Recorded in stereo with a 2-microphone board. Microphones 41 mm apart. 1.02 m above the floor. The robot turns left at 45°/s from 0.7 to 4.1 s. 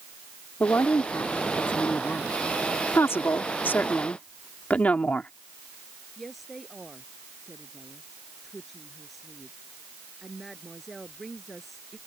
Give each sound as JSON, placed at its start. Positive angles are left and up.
{"t": 0.6, "sound": "a woman speaking", "azimuth_deg": 110}
{"t": 2.9, "sound": "a woman speaking", "azimuth_deg": 90}
{"t": 6.2, "sound": "a woman speaking", "side_deg": 0}